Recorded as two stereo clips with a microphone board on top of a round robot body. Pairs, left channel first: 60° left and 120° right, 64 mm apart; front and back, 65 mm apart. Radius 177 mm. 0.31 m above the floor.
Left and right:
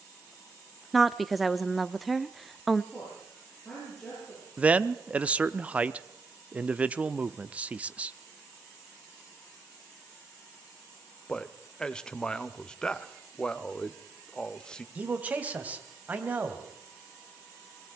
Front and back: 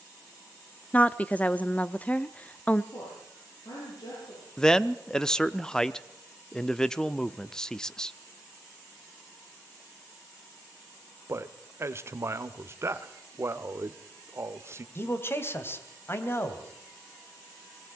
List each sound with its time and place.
0.9 s a woman speaking: 30° right, 1.0 m
2.9 s a woman speaking: 20° right, 8.5 m
4.6 s a man speaking: 70° right, 0.9 m
11.3 s a man speaking: 135° left, 1.5 m
14.9 s a man speaking: 55° right, 2.5 m